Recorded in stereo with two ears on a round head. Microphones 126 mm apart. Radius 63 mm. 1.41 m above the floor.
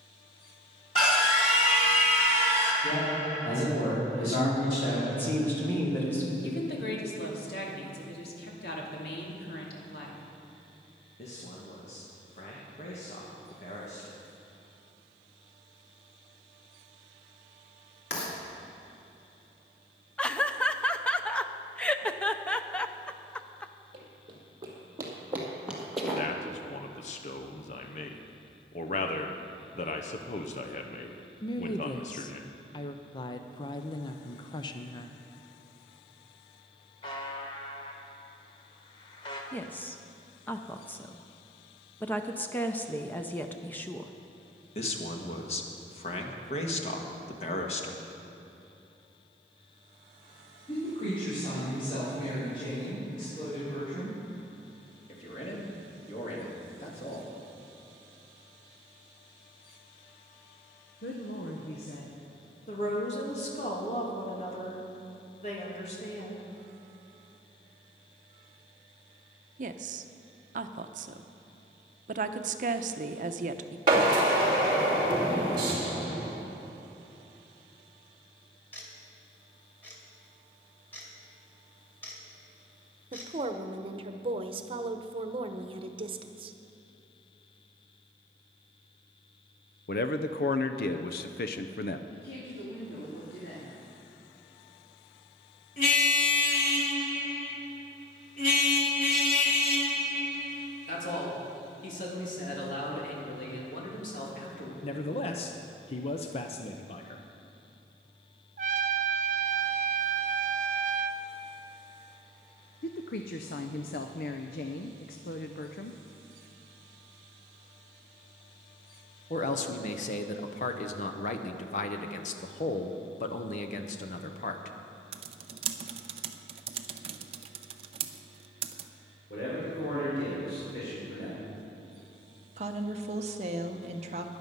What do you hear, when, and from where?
0.9 s a scream: 40° left (ahead or behind), 5.5 m; by 2.7 s 60° left (ahead or behind), 4.5 m
2.8 s a man speaking: 65° left (ahead or behind), 4 m
5.1 s a woman speaking: 15° left (ahead or behind), 2.5 m
6.4 s a woman speaking: 80° left, 2.5 m
11.2 s a man speaking: 45° left (ahead or behind), 1.8 m
18.1 s writing: 85° left, 3 m
20.2 s laughter: 10° left (ahead or behind), 0.7 m
23.9 s running footsteps: 40° right (ahead or behind), 2.5 m; by 26.3 s 5° left (ahead or behind), 2.5 m
26.2 s a man speaking: 50° left (ahead or behind), 0.8 m
31.4 s a woman speaking: 30° left (ahead or behind), 0.6 m
37.0 s a buzzer: 35° left (ahead or behind), 1.6 m
39.5 s a woman speaking: 15° left (ahead or behind), 0.7 m
44.8 s a man speaking: 50° left (ahead or behind), 1.6 m
50.7 s a woman speaking: 40° left (ahead or behind), 4.5 m
55.1 s a man speaking: 50° left (ahead or behind), 3 m
61.0 s a woman speaking: 75° left (ahead or behind), 1.3 m
62.7 s a woman speaking: 45° left (ahead or behind), 2.5 m
69.6 s a woman speaking: 60° right (ahead or behind), 0.7 m
73.9 s a drill: 35° right (ahead or behind), 3 m
78.7 s ticking: 15° left (ahead or behind), 2 m
83.1 s a woman speaking: 40° right (ahead or behind), 0.9 m
89.9 s a man speaking: 70° left (ahead or behind), 0.6 m
92.1 s a woman speaking: 85° left, 2.5 m
95.8 s a car horn: 65° left (ahead or behind), 3 m
100.9 s a man speaking: 60° left (ahead or behind), 3 m
104.8 s a man speaking: 45° left (ahead or behind), 0.7 m
108.6 s a trumpet: 60° right (ahead or behind), 0.9 m
112.8 s a woman speaking: 75° left (ahead or behind), 0.6 m
119.3 s a man speaking: 55° left (ahead or behind), 0.8 m
125.1 s typing on a keyboard: 40° right (ahead or behind), 0.6 m
129.3 s a man speaking: 85° left, 4 m
132.6 s a woman speaking: 50° right (ahead or behind), 1.0 m